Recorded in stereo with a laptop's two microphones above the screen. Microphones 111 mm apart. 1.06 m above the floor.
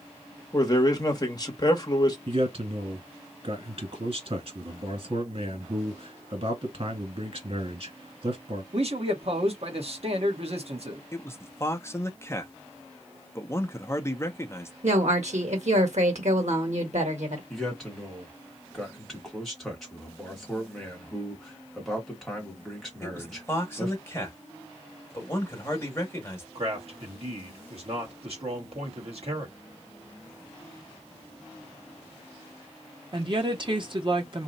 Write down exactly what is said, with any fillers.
where there is nothing superfluous. He got to know, got into close touch with a Barthorpe man who, about the time of Brink's marriage, left Bar. We shall be opposed by the standard resistances. It was the fox and the cat, but one could hardly recognize them. No, Archie, if you're afraid to go alone, you'd better give it. He got to know, got into close touch with a Barthorpe man who, about the time of Brink's marriage, it was the fox and the cat, but one could hardly recognize them. Craft, indeed, was not the strong point of his character. And yet it tasted like the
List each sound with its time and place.
0.5 s a man speaking: 35° left (ahead or behind), 0.9 m
2.3 s a man speaking: 55° right (ahead or behind), 1.5 m
8.7 s a man speaking: 55° right (ahead or behind), 0.9 m
11.1 s a man speaking: 20° left (ahead or behind), 0.5 m
14.8 s a woman speaking: 75° right (ahead or behind), 1.4 m
17.5 s a man speaking: centre (ahead or behind), 1.2 m
23.0 s a man speaking: 20° left (ahead or behind), 1.3 m
26.6 s a man speaking: 55° right (ahead or behind), 1.3 m
33.1 s a woman speaking: 45° right (ahead or behind), 0.9 m